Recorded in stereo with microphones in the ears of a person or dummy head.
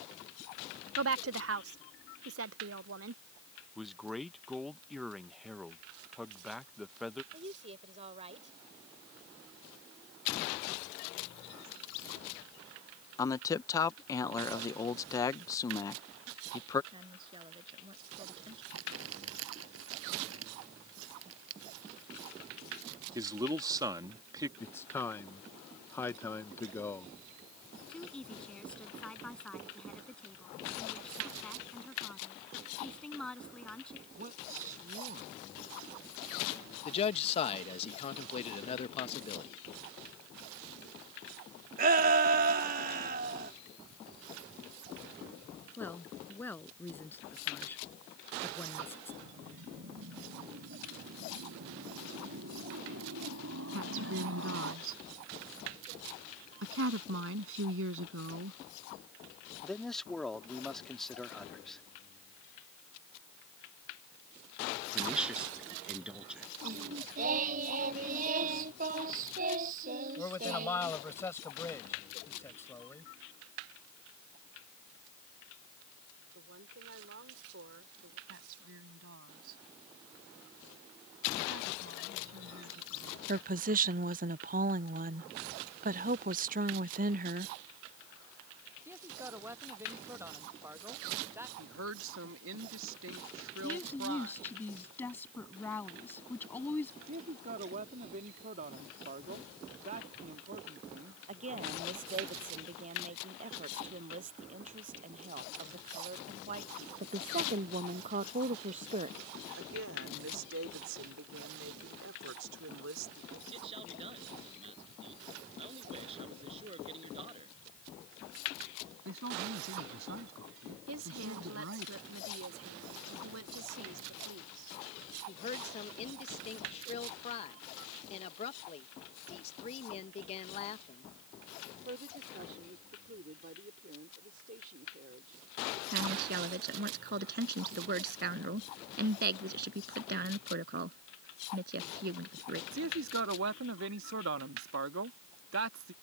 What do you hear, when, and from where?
1.0 s a woman speaking: 70° right (ahead or behind)
3.8 s a man speaking: 5° right (ahead or behind)
7.3 s a woman speaking: 40° right (ahead or behind)
13.2 s a man speaking: 25° left (ahead or behind)
16.9 s a woman speaking: 20° right (ahead or behind)
18.7 s crumpling: 85° right
23.1 s a man speaking: 10° right (ahead or behind)
24.6 s a man speaking: 25° left (ahead or behind)
27.9 s a woman speaking: 15° left (ahead or behind)
34.2 s a man speaking: 35° right (ahead or behind)
36.9 s a man speaking: 45° left (ahead or behind)
41.8 s a shout: 40° right (ahead or behind)
45.8 s a woman speaking: 20° left (ahead or behind)
49.2 s a whoosh: 80° right
53.7 s a woman speaking: 70° right (ahead or behind)
59.6 s a man speaking: 5° right (ahead or behind)
64.9 s a woman speaking: 5° left (ahead or behind)
66.6 s singing: 40° right (ahead or behind)
70.2 s a man speaking: 25° left (ahead or behind)
76.3 s a woman speaking: 70° right (ahead or behind)
78.3 s a woman speaking: 75° right (ahead or behind)
83.3 s a woman speaking: 45° right (ahead or behind)
88.8 s a man speaking: 20° right (ahead or behind)
91.6 s a woman speaking: 65° right (ahead or behind)
93.6 s a woman speaking: 20° left (ahead or behind)
97.0 s a man speaking: 50° right (ahead or behind)
101.3 s a woman speaking: 45° right (ahead or behind)
107.0 s a woman speaking: 45° right (ahead or behind)
109.6 s a woman speaking: 75° right (ahead or behind)
113.5 s a man speaking: 25° right (ahead or behind)
119.0 s a man speaking: 75° right (ahead or behind)
120.9 s a woman speaking: 80° right
125.3 s a woman speaking: 45° left (ahead or behind)
131.8 s a woman speaking: 40° right (ahead or behind)
135.9 s a woman speaking: 50° right (ahead or behind)
142.7 s a man speaking: 80° right